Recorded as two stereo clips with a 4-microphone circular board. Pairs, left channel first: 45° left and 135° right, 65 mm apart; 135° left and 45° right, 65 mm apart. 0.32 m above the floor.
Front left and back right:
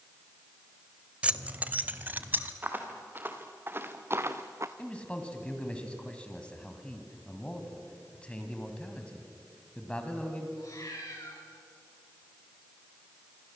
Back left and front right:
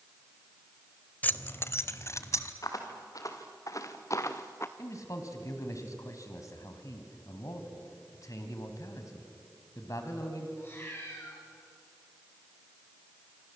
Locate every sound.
1.2 s keys jangling: 170° left, 0.6 m
2.6 s footsteps: 165° left, 4 m; by 4.7 s 175° right, 1.2 m
4.8 s a man speaking: 115° left, 2.5 m
10.6 s a cat meowing: 80° left, 8.5 m